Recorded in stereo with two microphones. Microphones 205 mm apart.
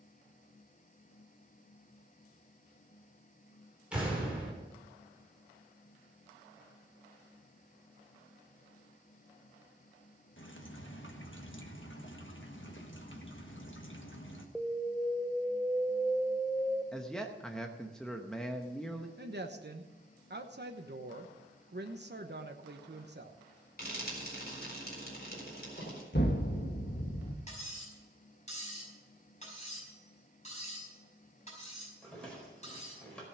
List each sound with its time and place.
3.9 s an explosion: 5° right (ahead or behind), 4.5 m
10.4 s dripping: 70° left (ahead or behind), 1.5 m
14.6 s an alarm: 5° right (ahead or behind), 0.6 m
16.9 s a man speaking: 5° left (ahead or behind), 0.9 m
19.2 s a woman speaking: 55° right (ahead or behind), 1.0 m
23.8 s frying: 50° left (ahead or behind), 4 m
26.1 s an explosion: 55° left (ahead or behind), 1.5 m
27.5 s cutlery clinking: 35° left (ahead or behind), 5.5 m
32.0 s a rattle: 5° left (ahead or behind), 5 m